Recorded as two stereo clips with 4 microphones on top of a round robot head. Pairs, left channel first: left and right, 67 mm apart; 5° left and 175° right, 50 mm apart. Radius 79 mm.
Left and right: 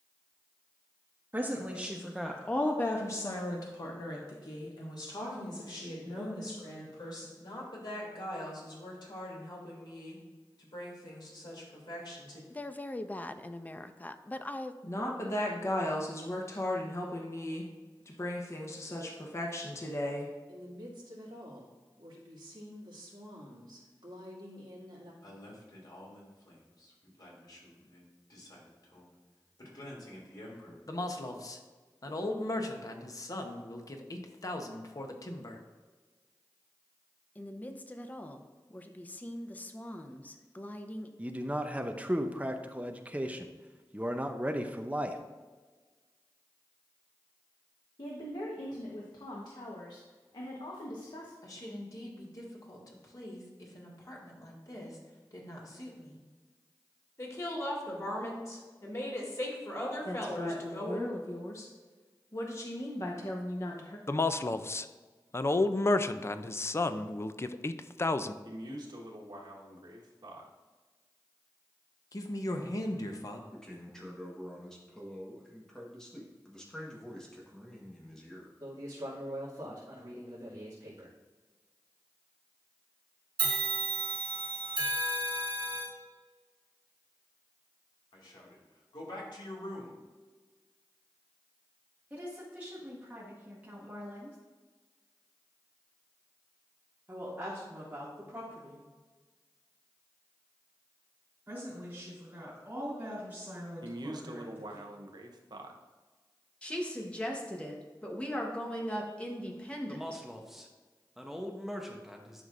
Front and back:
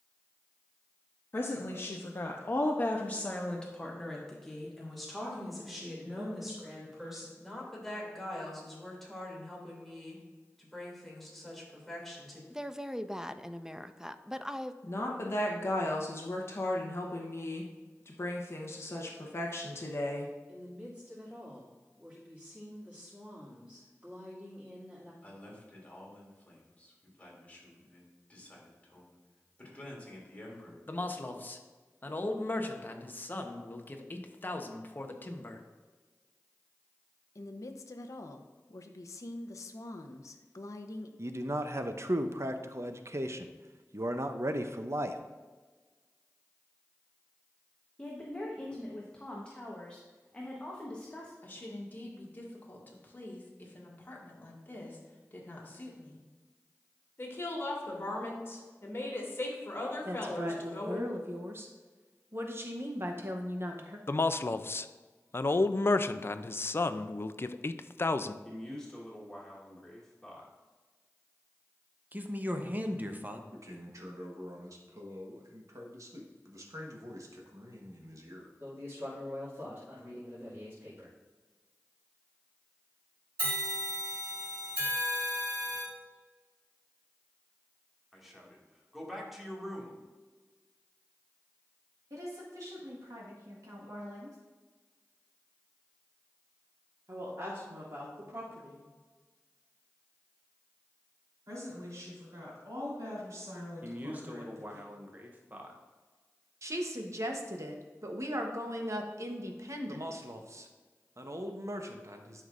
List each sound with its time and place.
1.3 s a woman speaking: 30° right, 1.0 m; by 7.3 s 100° left, 3 m
7.4 s a woman speaking: 90° left, 2.5 m
12.5 s a woman speaking: 115° left, 0.5 m
14.8 s a woman speaking: 40° left, 1.0 m
20.5 s a woman speaking: 110° right, 2.5 m
25.2 s a man speaking: 65° left, 2.5 m
30.9 s a man speaking: 55° left, 1.0 m
37.4 s a woman speaking: 20° left, 0.7 m
41.2 s a man speaking: 160° right, 0.6 m
48.0 s a woman speaking: 75° left, 1.2 m
51.4 s a woman speaking: 55° left, 1.9 m
57.2 s a woman speaking: 45° left, 2.5 m
60.0 s a woman speaking: 140° left, 0.8 m
64.1 s a man speaking: 40° left, 0.5 m
68.4 s a man speaking: 80° right, 1.4 m
72.1 s a man speaking: 130° left, 0.9 m
73.5 s a man speaking: 170° left, 1.3 m
78.6 s a man speaking: 130° right, 2.5 m
83.4 s a bell: 120° right, 3 m
88.1 s a man speaking: 95° left, 2 m
92.1 s a woman speaking: 160° right, 1.6 m
97.1 s a woman speaking: 145° right, 1.4 m
101.5 s a woman speaking: 155° right, 3.5 m
103.8 s a man speaking: 115° right, 0.8 m
106.6 s a woman speaking: 165° left, 1.0 m
109.9 s a man speaking: 175° right, 0.8 m